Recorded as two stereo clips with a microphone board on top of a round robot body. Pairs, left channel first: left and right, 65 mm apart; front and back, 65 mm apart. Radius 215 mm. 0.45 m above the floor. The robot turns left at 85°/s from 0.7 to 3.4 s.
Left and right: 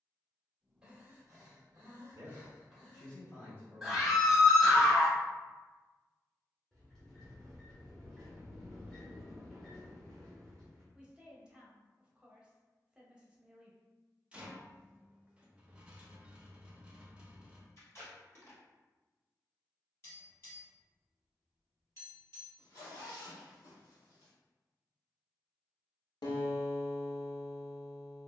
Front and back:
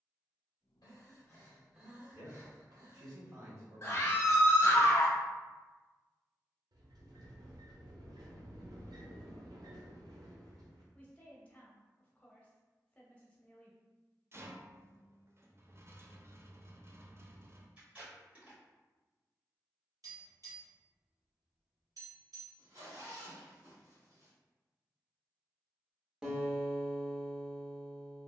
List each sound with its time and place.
0.8 s breathing: 10° right, 1.8 m; by 3.1 s 155° left, 1.8 m
2.1 s a man speaking: 110° right, 1.7 m; by 4.8 s 140° left, 1.7 m
3.8 s a scream: straight ahead, 1.1 m
6.7 s a sliding door: 175° left, 0.7 m
10.9 s a woman speaking: 35° right, 1.1 m
14.3 s a rattle: 155° right, 0.7 m
17.8 s tape being pulled: 120° left, 2.0 m
20.0 s tapping: 145° left, 1.5 m
22.6 s a zipper: 135° left, 1.2 m
26.2 s a guitar: 95° left, 0.6 m